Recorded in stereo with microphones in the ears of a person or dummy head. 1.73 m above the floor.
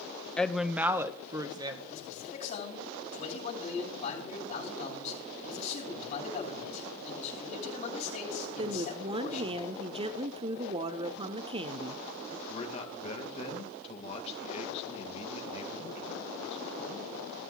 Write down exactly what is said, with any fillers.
Edwin Mallett, for example. The specific sum, twenty-one million five hundred thousand dollars, was assumed by the government and distributed among the states. Then with one hand, he gently threw the water upon the candy. Were it not better, then, to launch the eggs in the immediate neighborhood of the present home?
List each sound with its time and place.
0.4 s a woman speaking: 10° left (ahead or behind), 0.8 m; by 1.8 s 20° right (ahead or behind), 1.7 m
1.9 s a man speaking: 40° left (ahead or behind), 10 m
8.6 s a woman speaking: 25° right (ahead or behind), 0.7 m
12.5 s a man speaking: 35° left (ahead or behind), 2.5 m